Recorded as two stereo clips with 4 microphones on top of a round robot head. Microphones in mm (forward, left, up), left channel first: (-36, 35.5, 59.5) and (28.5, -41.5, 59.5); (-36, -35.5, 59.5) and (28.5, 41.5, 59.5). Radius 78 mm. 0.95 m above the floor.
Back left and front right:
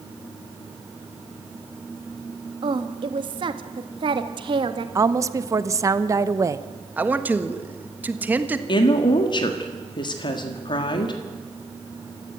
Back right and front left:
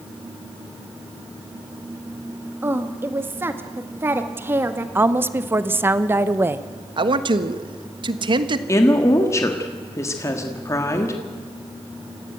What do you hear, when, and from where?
2.6 s a woman speaking: 20° right, 1.7 m
5.0 s a woman speaking: 10° right, 1.0 m
7.0 s a man speaking: 20° left, 1.4 m
8.7 s a woman speaking: 170° left, 1.6 m